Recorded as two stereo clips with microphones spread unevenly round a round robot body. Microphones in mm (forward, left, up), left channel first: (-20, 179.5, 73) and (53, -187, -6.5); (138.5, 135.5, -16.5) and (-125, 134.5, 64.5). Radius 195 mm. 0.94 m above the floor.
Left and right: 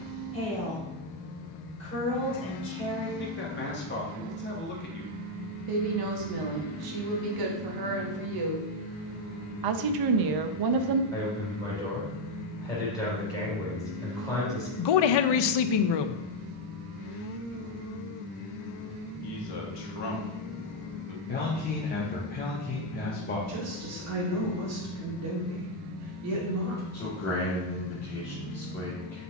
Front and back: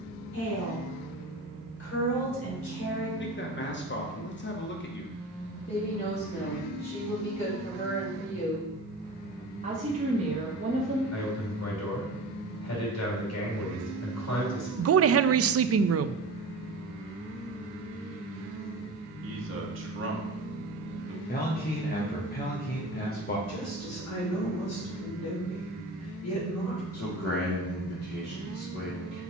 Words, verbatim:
Pale, curled and carried. Take that mask off and let's have a look at you. Baby knows milk. She will be good for her and for you. As he drew near, one of them... I opened my door, headed down the gangways, and climbed to... Go to Henry's sleeping room. He's a trump. Palanquin after palanquin passed by. Justice I know must condemn me, yet not... So grand an invitation's wake.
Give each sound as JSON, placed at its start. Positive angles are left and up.
{"t": 0.3, "sound": "a woman speaking", "azimuth_deg": 25, "distance_m": 3.0}
{"t": 3.2, "sound": "a man speaking", "azimuth_deg": 35, "distance_m": 1.5}
{"t": 5.7, "sound": "a woman speaking", "azimuth_deg": -65, "distance_m": 1.4}
{"t": 9.6, "sound": "a woman speaking", "azimuth_deg": -105, "distance_m": 0.6}
{"t": 11.1, "sound": "a man speaking", "azimuth_deg": 20, "distance_m": 3.0}
{"t": 14.8, "sound": "a woman speaking", "azimuth_deg": 130, "distance_m": 0.5}
{"t": 19.2, "sound": "a man speaking", "azimuth_deg": 130, "distance_m": 1.4}
{"t": 21.3, "sound": "a man speaking", "azimuth_deg": 30, "distance_m": 1.0}
{"t": 23.5, "sound": "a woman speaking", "azimuth_deg": -30, "distance_m": 2.5}
{"t": 26.9, "sound": "a man speaking", "azimuth_deg": 25, "distance_m": 2.5}